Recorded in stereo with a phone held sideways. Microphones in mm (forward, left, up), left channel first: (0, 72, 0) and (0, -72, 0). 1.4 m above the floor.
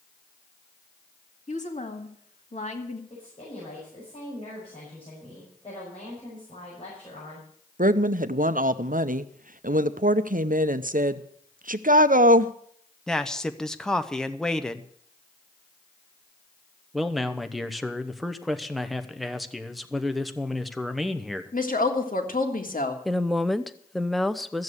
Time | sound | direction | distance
1.5 | a woman speaking | 55° left (ahead or behind) | 2.0 m
3.1 | a woman speaking | 40° left (ahead or behind) | 6 m
7.8 | a woman speaking | 70° right (ahead or behind) | 0.7 m
13.1 | a man speaking | 5° left (ahead or behind) | 0.7 m
16.9 | a man speaking | centre (ahead or behind) | 1.0 m
21.5 | a woman speaking | 70° left (ahead or behind) | 1.9 m
23.1 | a woman speaking | centre (ahead or behind) | 0.7 m